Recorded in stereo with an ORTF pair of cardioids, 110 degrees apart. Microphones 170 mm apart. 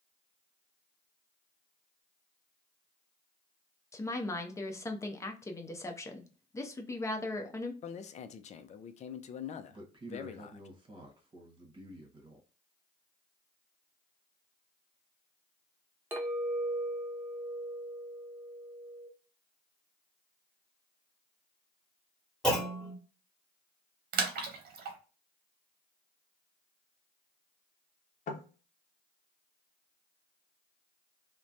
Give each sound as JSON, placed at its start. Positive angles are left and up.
{"t": 3.9, "sound": "a woman speaking", "azimuth_deg": 15, "distance_m": 0.7}
{"t": 7.8, "sound": "a man speaking", "azimuth_deg": 40, "distance_m": 0.5}
{"t": 9.7, "sound": "a man speaking", "azimuth_deg": -30, "distance_m": 1.3}
{"t": 16.1, "sound": "a clink", "azimuth_deg": -15, "distance_m": 0.9}
{"t": 22.4, "sound": "a clunk", "azimuth_deg": 5, "distance_m": 1.6}
{"t": 24.1, "sound": "a splash", "azimuth_deg": -70, "distance_m": 0.9}
{"t": 28.3, "sound": "knocking", "azimuth_deg": 45, "distance_m": 0.9}